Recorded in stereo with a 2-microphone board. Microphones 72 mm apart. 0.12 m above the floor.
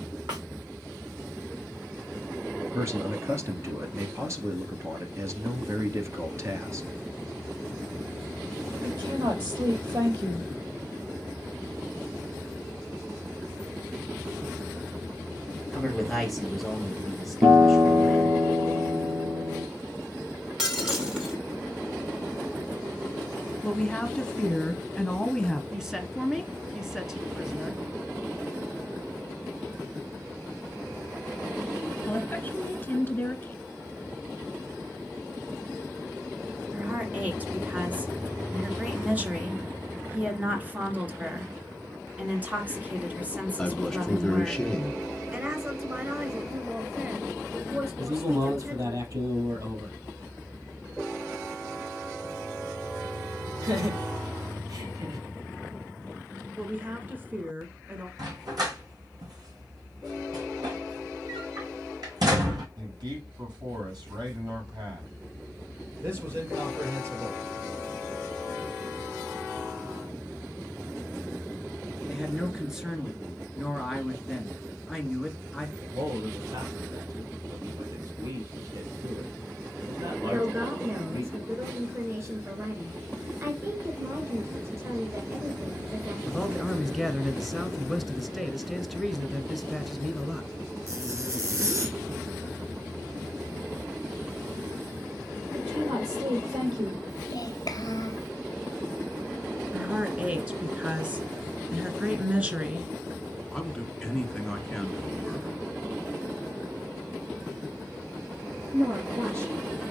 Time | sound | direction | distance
0.3 | a snare drum | 75° right (ahead or behind) | 2.5 m
2.6 | a man speaking | 40° right (ahead or behind) | 1.8 m
8.8 | a woman speaking | 65° right (ahead or behind) | 4 m
15.7 | a man speaking | 5° left (ahead or behind) | 3 m
17.4 | a guitar | 60° right (ahead or behind) | 2 m
20.6 | breaking glass | 10° right (ahead or behind) | 3 m
23.6 | a woman speaking | 10° left (ahead or behind) | 1.1 m
25.7 | a woman speaking | 5° right (ahead or behind) | 1.1 m
32.1 | a woman speaking | 25° left (ahead or behind) | 1.4 m
36.7 | a woman speaking | 20° right (ahead or behind) | 1.9 m
43.6 | a man speaking | 5° left (ahead or behind) | 1.1 m
45.3 | a woman speaking | 30° right (ahead or behind) | 1.6 m
48.0 | a man speaking | 55° right (ahead or behind) | 2.5 m
53.6 | laughter | 50° right (ahead or behind) | 4 m
56.6 | a woman speaking | 25° right (ahead or behind) | 1.2 m
58.2 | a dog barking | 60° right (ahead or behind) | 2.5 m
62.8 | a man speaking | 70° right (ahead or behind) | 5 m
66.0 | a man speaking | 35° right (ahead or behind) | 3.5 m
72.1 | a man speaking | 5° right (ahead or behind) | 1.9 m
75.8 | a man speaking | 60° right (ahead or behind) | 3.5 m
80.2 | a woman speaking | 35° right (ahead or behind) | 1.8 m
86.3 | a man speaking | centre (ahead or behind) | 1.1 m
90.9 | a zipper | 45° right (ahead or behind) | 2.5 m
95.5 | a woman speaking | 70° right (ahead or behind) | 4 m
97.1 | a child speaking | 55° left (ahead or behind) | 1.4 m
99.7 | a woman speaking | 20° right (ahead or behind) | 1.9 m
103.5 | a man speaking | 5° left (ahead or behind) | 1.4 m
108.7 | a woman speaking | 40° right (ahead or behind) | 2.0 m